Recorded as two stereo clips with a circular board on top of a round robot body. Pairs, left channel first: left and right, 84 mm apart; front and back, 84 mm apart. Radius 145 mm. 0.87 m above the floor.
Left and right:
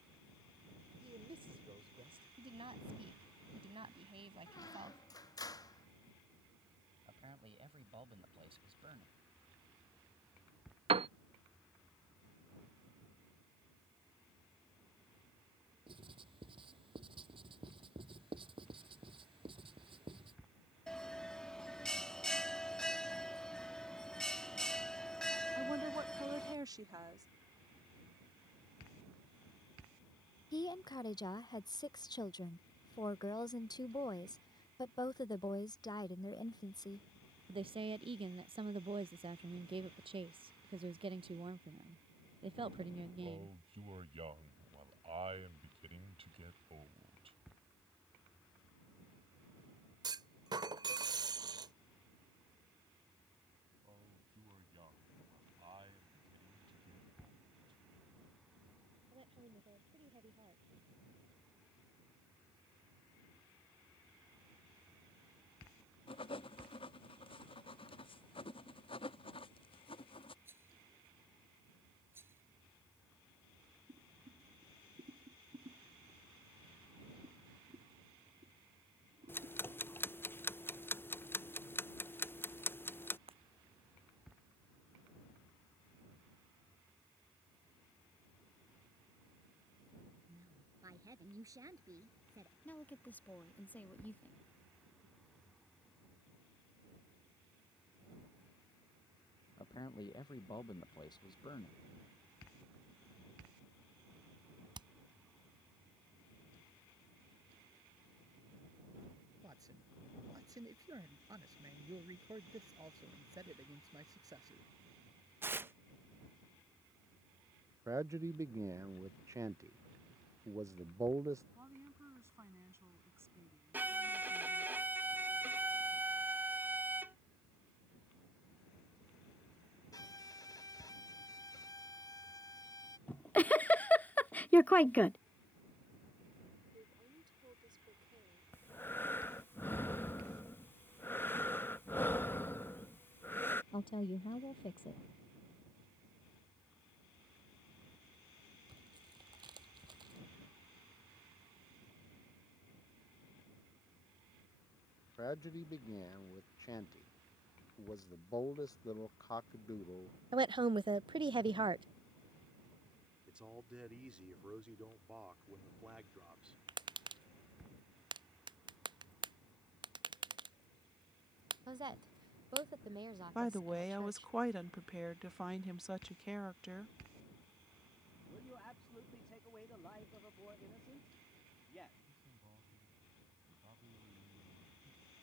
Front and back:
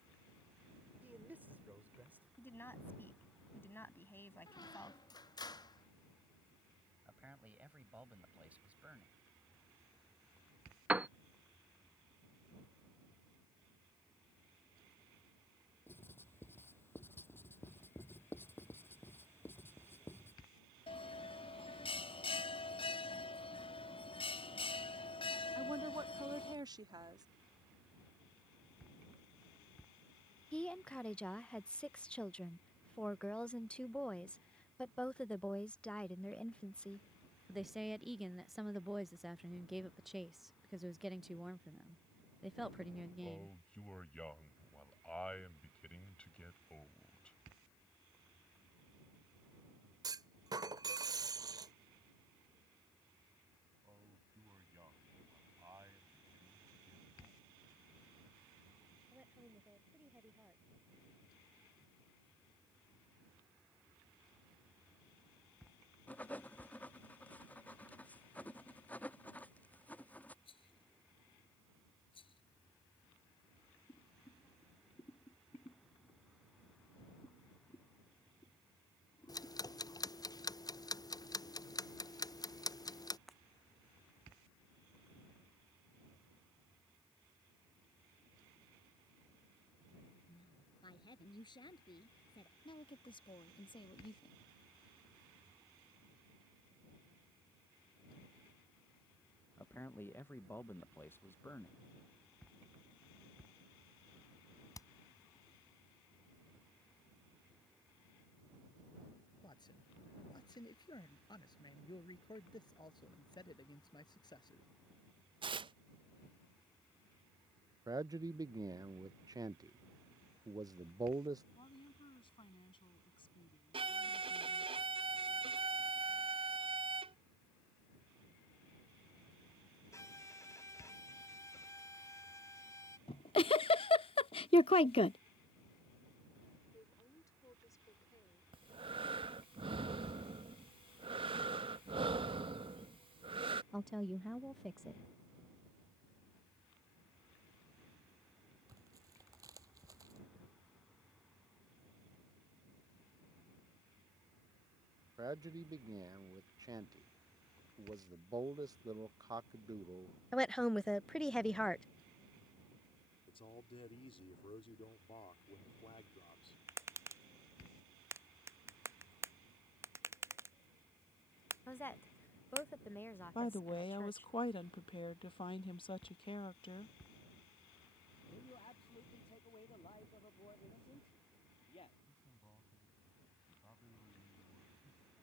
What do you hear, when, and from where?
1.0 s a man speaking: 110° right
2.4 s a woman speaking: 70° right
4.5 s a squeak: 40° left
7.0 s a man speaking: 105° right
10.9 s a piano: 105° right
15.9 s writing: 70° right
20.9 s a bell: 5° left
25.6 s a woman speaking: 140° right
30.5 s a woman speaking: 75° left
37.5 s a woman speaking: 95° right
43.2 s a man speaking: 80° right
50.0 s a clunk: 135° right
53.8 s a man speaking: 120° right
59.1 s a woman speaking: 105° right
66.1 s writing: 70° left
70.5 s a rattle: 25° right
73.9 s boiling: 65° right
79.3 s ticking: 30° left
83.3 s breaking glass: 90° right
90.3 s a woman speaking: 40° right
92.7 s a woman speaking: 20° left
99.6 s a man speaking: 60° left
104.8 s hammering: 55° right
109.4 s a man speaking: 40° right
115.4 s tearing paper: 155° right
117.9 s a man speaking: 140° right
121.5 s a woman speaking: 25° right
123.7 s a violin: 160° right
129.9 s a violin: 50° left
133.1 s a giggle: 15° left
136.7 s a woman speaking: 55° right
138.5 s breathing: 155° left
143.7 s a woman speaking: 85° left
148.7 s tearing paper: 130° right
155.2 s a man speaking: 135° left
160.3 s a woman speaking: 85° right
163.3 s a man speaking: 10° right
166.7 s tapping: 120° right
171.7 s a woman speaking: 65° right
173.3 s a woman speaking: 5° right
178.3 s a man speaking: 10° left
182.1 s a man speaking: 75° right